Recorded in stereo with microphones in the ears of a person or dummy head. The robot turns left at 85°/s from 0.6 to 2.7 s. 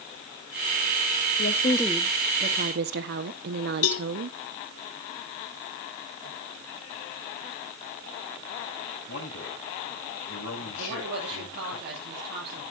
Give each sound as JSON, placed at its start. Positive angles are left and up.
{"t": 1.4, "sound": "a woman speaking", "azimuth_deg": 55, "distance_m": 0.7}
{"t": 3.8, "sound": "a cowbell", "side_deg": 75, "distance_m": 1.1}
{"t": 9.1, "sound": "a man speaking", "side_deg": 85, "distance_m": 5.5}
{"t": 10.8, "sound": "a woman speaking", "side_deg": -60, "distance_m": 8.5}